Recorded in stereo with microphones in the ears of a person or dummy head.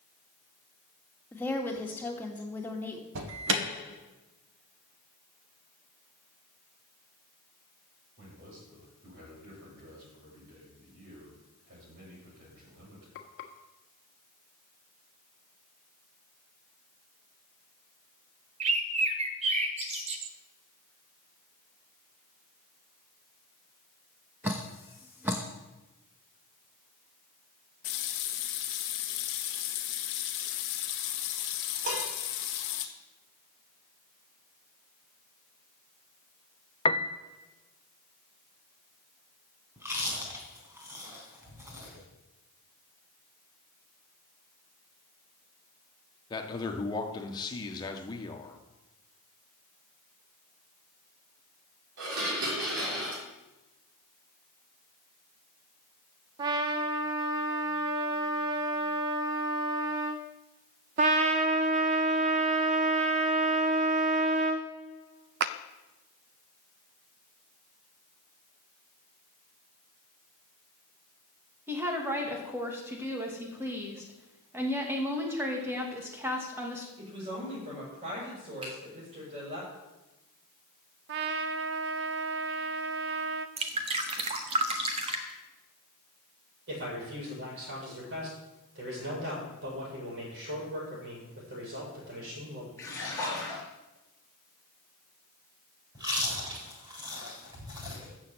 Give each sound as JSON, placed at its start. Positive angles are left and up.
{"t": 1.3, "sound": "a woman speaking", "side_deg": 10, "distance_m": 2.5}
{"t": 3.1, "sound": "an alarm", "side_deg": -70, "distance_m": 1.8}
{"t": 8.2, "sound": "a man speaking", "side_deg": -60, "distance_m": 6.5}
{"t": 13.2, "sound": "frying", "side_deg": 50, "distance_m": 1.6}
{"t": 18.6, "sound": "a bird", "side_deg": -35, "distance_m": 1.0}
{"t": 24.4, "sound": "dripping", "side_deg": -10, "distance_m": 1.0}
{"t": 27.8, "sound": "a running tap", "side_deg": 50, "distance_m": 1.4}
{"t": 31.9, "sound": "dishes clattering", "side_deg": -45, "distance_m": 4.5}
{"t": 36.9, "sound": "a piano", "side_deg": 25, "distance_m": 0.5}
{"t": 39.8, "sound": "chewing", "side_deg": -10, "distance_m": 3.5}
{"t": 46.3, "sound": "a man speaking", "side_deg": 20, "distance_m": 1.7}
{"t": 52.0, "sound": "dishes clattering", "side_deg": -70, "distance_m": 3.5}
{"t": 56.4, "sound": "a trumpet", "side_deg": -20, "distance_m": 0.7}
{"t": 61.0, "sound": "a trumpet", "side_deg": -30, "distance_m": 0.7}
{"t": 65.4, "sound": "a clap", "side_deg": -50, "distance_m": 0.5}
{"t": 71.7, "sound": "a woman speaking", "side_deg": -10, "distance_m": 2.5}
{"t": 77.0, "sound": "a woman speaking", "side_deg": -40, "distance_m": 7.0}
{"t": 78.6, "sound": "a finger snap", "side_deg": -35, "distance_m": 5.0}
{"t": 81.1, "sound": "a trumpet", "side_deg": -55, "distance_m": 0.7}
{"t": 83.6, "sound": "dripping", "side_deg": -35, "distance_m": 1.4}
{"t": 86.7, "sound": "a man speaking", "side_deg": -55, "distance_m": 7.5}
{"t": 92.8, "sound": "a splash", "side_deg": 15, "distance_m": 5.0}
{"t": 96.0, "sound": "chewing", "side_deg": -20, "distance_m": 8.0}